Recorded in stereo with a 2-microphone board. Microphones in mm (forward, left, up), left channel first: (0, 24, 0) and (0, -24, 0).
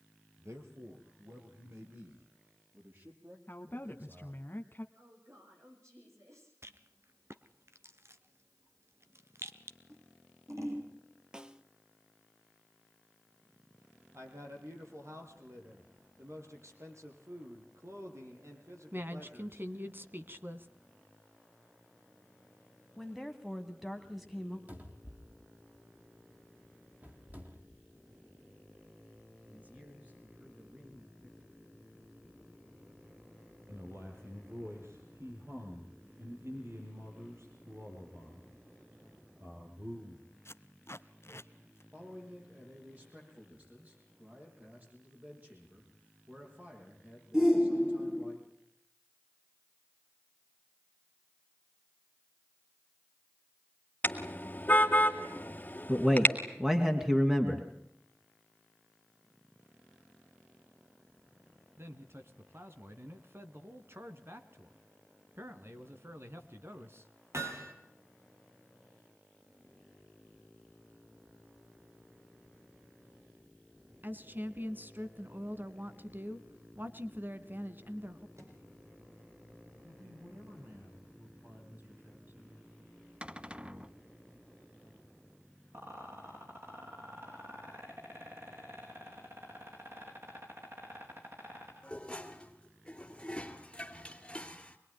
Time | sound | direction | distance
0.4 | a man speaking | 70° right (ahead or behind) | 4 m
3.5 | a woman speaking | 45° left (ahead or behind) | 1.3 m
5.0 | a woman speaking | 70° right (ahead or behind) | 9.5 m
6.6 | a rattle | 65° right (ahead or behind) | 1.6 m
9.9 | scissors | 80° right | 5 m
11.3 | a snare drum | 20° right (ahead or behind) | 1.0 m
14.1 | a man speaking | 75° right (ahead or behind) | 5 m
18.9 | a woman speaking | 45° right (ahead or behind) | 1.7 m
23.0 | a woman speaking | centre (ahead or behind) | 1.6 m
24.7 | a cupboard door | 35° right (ahead or behind) | 3.5 m
29.5 | a man speaking | 25° right (ahead or behind) | 3.5 m
33.7 | a man speaking | 60° right (ahead or behind) | 5 m
40.5 | tape being pulled | 65° left (ahead or behind) | 0.9 m
41.9 | a man speaking | 35° right (ahead or behind) | 9.5 m
47.3 | a shout | 10° right (ahead or behind) | 3 m
54.0 | a car horn | 35° left (ahead or behind) | 2 m
55.9 | a man speaking | 15° right (ahead or behind) | 2.5 m
61.8 | a man speaking | 55° right (ahead or behind) | 2 m
67.3 | hammering | 70° right (ahead or behind) | 4.5 m
74.0 | a woman speaking | 40° right (ahead or behind) | 1.4 m
78.4 | a microwave | 80° right | 5.5 m
79.8 | a man speaking | 45° right (ahead or behind) | 7.5 m
83.2 | a cupboard door | 20° right (ahead or behind) | 0.8 m
85.7 | a rattle | 65° right (ahead or behind) | 9.5 m
91.8 | dishes clattering | 20° left (ahead or behind) | 2.5 m